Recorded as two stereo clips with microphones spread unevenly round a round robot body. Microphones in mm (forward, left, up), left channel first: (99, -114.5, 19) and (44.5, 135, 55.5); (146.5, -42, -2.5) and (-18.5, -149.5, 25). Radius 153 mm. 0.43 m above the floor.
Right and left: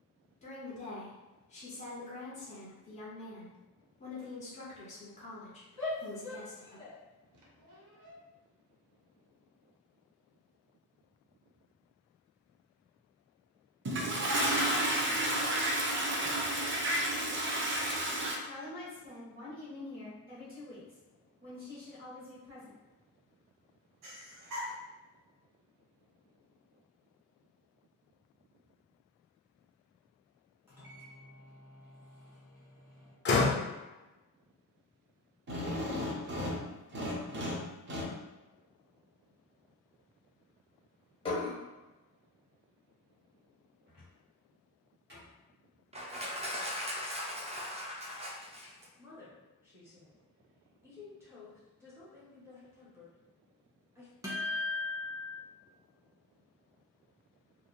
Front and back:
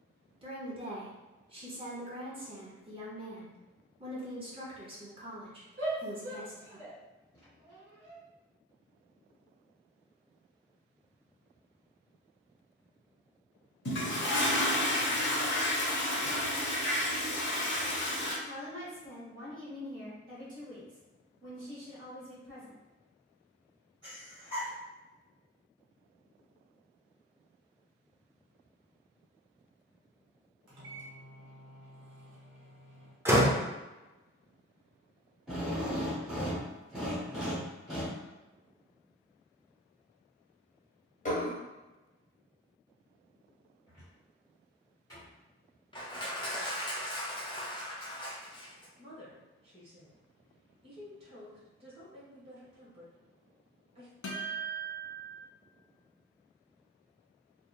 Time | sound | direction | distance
0.4 | a woman speaking | 90° right | 1.1 m
5.8 | a shout | 175° right | 1.1 m
7.3 | a squeak | 115° left | 0.6 m
13.8 | a toilet flushing | 55° left | 0.5 m
18.5 | a woman speaking | 145° left | 1.4 m
24.0 | breathing | 110° left | 1.0 m
30.7 | a microwave | 175° right | 0.8 m
33.2 | a door slam | 65° right | 0.7 m
35.5 | a drill | 115° left | 0.5 m
41.2 | dishes clattering | 10° right | 1.2 m
43.9 | a cupboard door | 80° left | 1.4 m
45.9 | crushing | 40° left | 0.5 m
49.0 | a woman speaking | 175° right | 0.9 m
54.2 | a guitar | 25° left | 0.8 m